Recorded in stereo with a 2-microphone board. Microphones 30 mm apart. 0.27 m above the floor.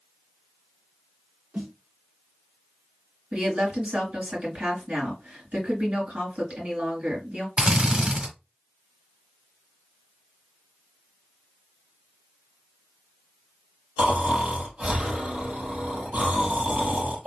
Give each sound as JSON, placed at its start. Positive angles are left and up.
{"t": 1.5, "sound": "a snare drum", "side_deg": -60, "distance_m": 3.0}
{"t": 3.3, "sound": "a woman speaking", "side_deg": -50, "distance_m": 3.0}
{"t": 7.6, "sound": "a drill", "side_deg": -45, "distance_m": 1.3}
{"t": 14.0, "sound": "snoring", "side_deg": -55, "distance_m": 3.0}